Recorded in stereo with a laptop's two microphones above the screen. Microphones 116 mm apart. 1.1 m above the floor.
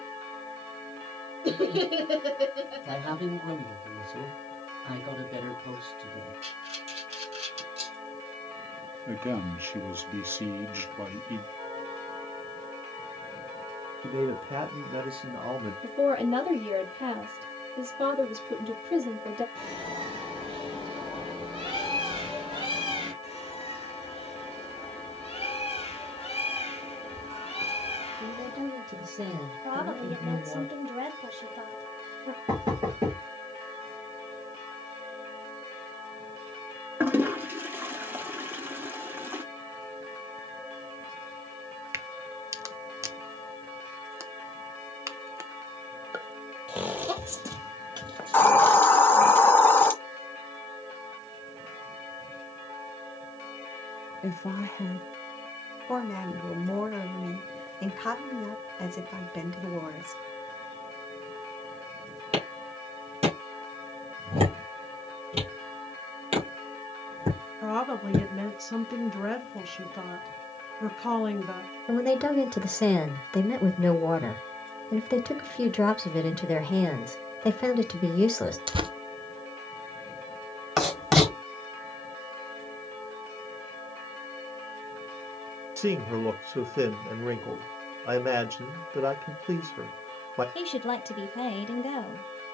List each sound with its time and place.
1.4 s laughter: 60° right (ahead or behind), 2 m; by 3.2 s 25° right (ahead or behind), 3.5 m
2.9 s a man speaking: 50° right (ahead or behind), 2.5 m
6.4 s breathing: 70° right (ahead or behind), 3 m
9.1 s a man speaking: 20° right (ahead or behind), 1.1 m
11.6 s a trumpet: 50° right (ahead or behind), 3.5 m
14.0 s a man speaking: 55° right (ahead or behind), 0.9 m
15.8 s a woman speaking: 65° right (ahead or behind), 1.8 m
19.6 s a bird: 45° right (ahead or behind), 3 m
23.2 s a bird: 65° left (ahead or behind), 1.4 m
28.2 s a woman speaking: 35° right (ahead or behind), 1.3 m
29.6 s a woman speaking: 75° right (ahead or behind), 1.9 m
32.5 s knocking: 40° right (ahead or behind), 2 m
37.0 s a toilet flushing: 20° right (ahead or behind), 1.1 m
41.9 s a crack: 25° right (ahead or behind), 0.8 m
46.7 s footsteps: 10° right (ahead or behind), 1.7 m; by 49.2 s 60° right (ahead or behind), 2 m
48.2 s a hiss: 20° left (ahead or behind), 0.9 m
54.2 s a woman speaking: 25° left (ahead or behind), 0.6 m
55.9 s a woman speaking: centre (ahead or behind), 1.3 m
62.3 s a clap: 65° right (ahead or behind), 3 m
67.6 s a woman speaking: centre (ahead or behind), 0.8 m
71.9 s a woman speaking: 10° left (ahead or behind), 1.1 m
78.7 s tearing paper: 50° right (ahead or behind), 0.6 m
80.8 s writing: centre (ahead or behind), 2.0 m
85.8 s a man speaking: 25° right (ahead or behind), 1.1 m
90.5 s a woman speaking: 60° left (ahead or behind), 0.8 m